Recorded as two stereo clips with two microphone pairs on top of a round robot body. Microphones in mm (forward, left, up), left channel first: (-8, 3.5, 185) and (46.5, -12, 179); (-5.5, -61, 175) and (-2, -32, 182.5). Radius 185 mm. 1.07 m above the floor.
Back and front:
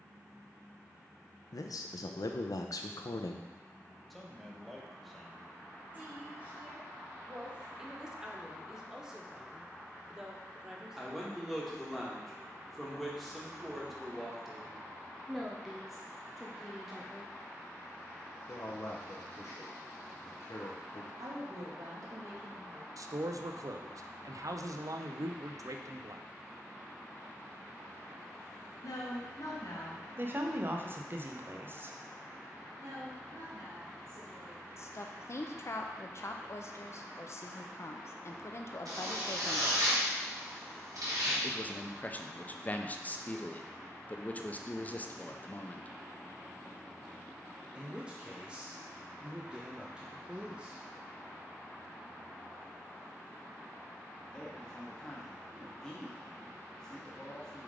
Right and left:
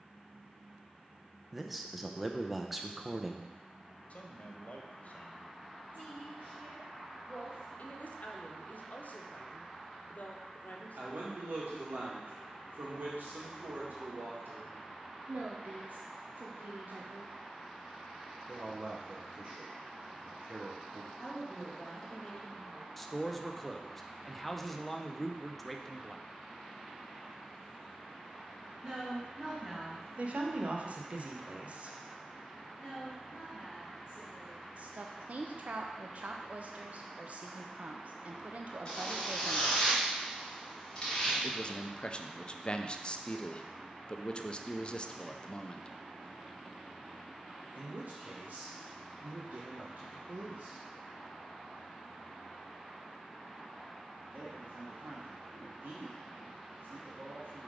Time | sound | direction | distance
1.5 | a man speaking | 165° left | 0.6 m
4.1 | a man speaking | 105° right | 1.4 m
5.9 | a woman speaking | 45° left | 1.7 m
7.8 | a woman speaking | 95° right | 1.2 m
11.0 | a man speaking | 70° left | 1.9 m
15.3 | a woman speaking | 65° left | 1.0 m
18.5 | a man speaking | 135° left | 1.0 m
21.2 | a woman speaking | 35° right | 2 m
23.0 | a man speaking | 25° right | 0.7 m
28.8 | a woman speaking | 145° left | 1.6 m
30.2 | a woman speaking | 30° left | 0.9 m
32.8 | a woman speaking | 15° left | 2 m
34.8 | a woman speaking | 120° left | 0.6 m
38.9 | a zipper | 35° right | 2 m
41.4 | a man speaking | 135° right | 0.7 m
47.7 | a man speaking | 50° left | 1.0 m
54.3 | a man speaking | 80° left | 1.6 m